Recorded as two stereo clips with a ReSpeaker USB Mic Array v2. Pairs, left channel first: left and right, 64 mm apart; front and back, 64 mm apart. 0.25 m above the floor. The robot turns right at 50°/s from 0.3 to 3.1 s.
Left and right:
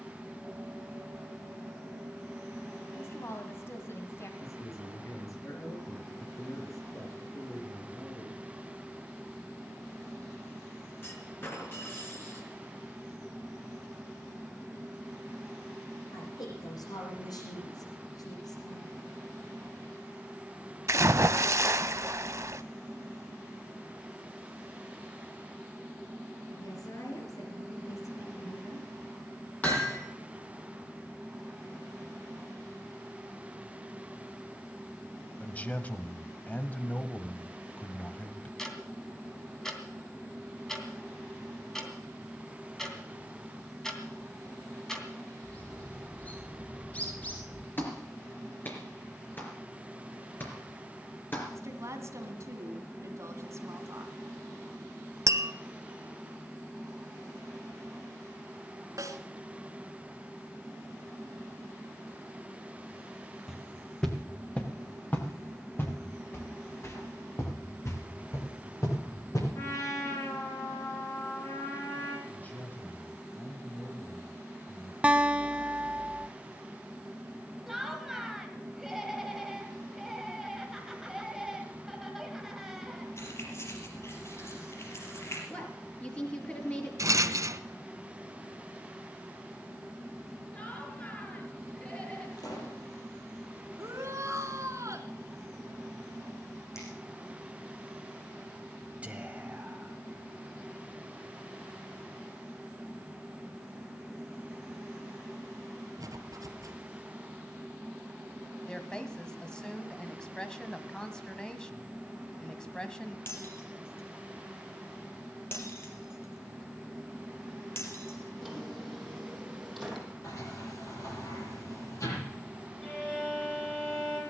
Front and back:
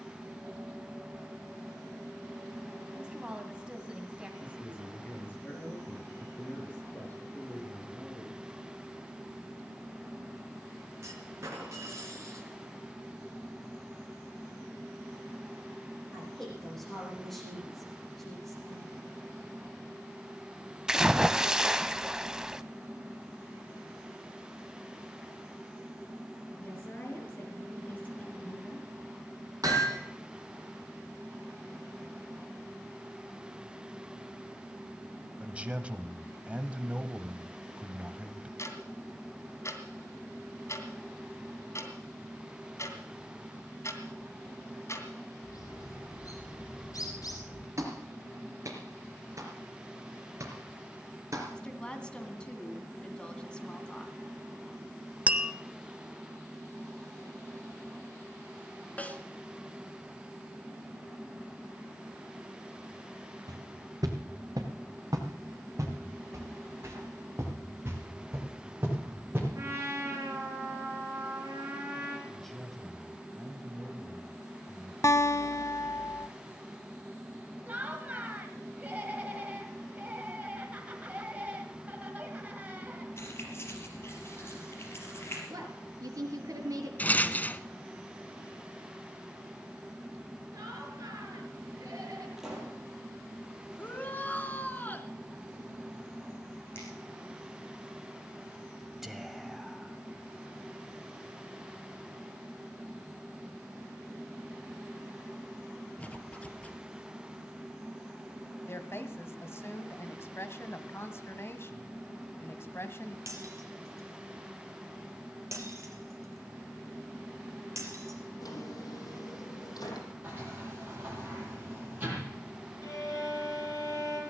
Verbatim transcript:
This wallet is still sitting skeptical. I hate those horrible machines. Yes, sir, I am, sir. Can you please take my number? A gentleman and a nobleman could not have been. Mister Gladstone, too, indulged in small talk. Their faces assumed an expression of consternation, an expression...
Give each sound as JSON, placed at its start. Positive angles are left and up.
{"t": 3.0, "sound": "a woman speaking", "azimuth_deg": 105, "distance_m": 1.8}
{"t": 4.4, "sound": "a man speaking", "azimuth_deg": 60, "distance_m": 5.5}
{"t": 11.0, "sound": "a clunk", "azimuth_deg": 140, "distance_m": 4.0}
{"t": 16.1, "sound": "a woman speaking", "azimuth_deg": 85, "distance_m": 9.0}
{"t": 20.9, "sound": "a splash", "azimuth_deg": -105, "distance_m": 0.5}
{"t": 26.5, "sound": "a woman speaking", "azimuth_deg": 65, "distance_m": 4.5}
{"t": 29.6, "sound": "hammering", "azimuth_deg": 160, "distance_m": 3.5}
{"t": 35.4, "sound": "a man speaking", "azimuth_deg": 130, "distance_m": 1.1}
{"t": 38.6, "sound": "ticking", "azimuth_deg": 10, "distance_m": 2.5}
{"t": 45.4, "sound": "a bird", "azimuth_deg": 20, "distance_m": 4.5}
{"t": 47.8, "sound": "a clap", "azimuth_deg": 145, "distance_m": 4.0}
{"t": 51.5, "sound": "a woman speaking", "azimuth_deg": -70, "distance_m": 2.5}
{"t": 55.3, "sound": "tapping", "azimuth_deg": -115, "distance_m": 0.9}
{"t": 59.0, "sound": "a snare drum", "azimuth_deg": -65, "distance_m": 1.8}
{"t": 63.5, "sound": "footsteps", "azimuth_deg": 180, "distance_m": 3.0}
{"t": 69.5, "sound": "a trumpet", "azimuth_deg": 130, "distance_m": 5.0}
{"t": 72.3, "sound": "a man speaking", "azimuth_deg": 75, "distance_m": 1.7}
{"t": 75.0, "sound": "a guitar", "azimuth_deg": -20, "distance_m": 0.7}
{"t": 77.7, "sound": "laughter", "azimuth_deg": -165, "distance_m": 1.6}
{"t": 83.2, "sound": "keys jangling", "azimuth_deg": 50, "distance_m": 4.0}
{"t": 85.5, "sound": "a woman speaking", "azimuth_deg": 160, "distance_m": 4.0}
{"t": 87.0, "sound": "a rattle", "azimuth_deg": -65, "distance_m": 0.7}
{"t": 90.5, "sound": "laughter", "azimuth_deg": 155, "distance_m": 4.5}
{"t": 92.4, "sound": "a pop", "azimuth_deg": 95, "distance_m": 5.5}
{"t": 93.8, "sound": "a shout", "azimuth_deg": -60, "distance_m": 2.0}
{"t": 96.8, "sound": "a finger snap", "azimuth_deg": 50, "distance_m": 9.5}
{"t": 99.0, "sound": "whispering", "azimuth_deg": -100, "distance_m": 1.4}
{"t": 106.0, "sound": "a zipper", "azimuth_deg": -70, "distance_m": 1.5}
{"t": 108.6, "sound": "a woman speaking", "azimuth_deg": 20, "distance_m": 1.5}
{"t": 113.3, "sound": "breaking glass", "azimuth_deg": 140, "distance_m": 3.0}
{"t": 118.4, "sound": "a drawer", "azimuth_deg": 0, "distance_m": 3.5}
{"t": 120.2, "sound": "a sliding door", "azimuth_deg": 120, "distance_m": 7.5}
{"t": 122.8, "sound": "a violin", "azimuth_deg": 25, "distance_m": 6.5}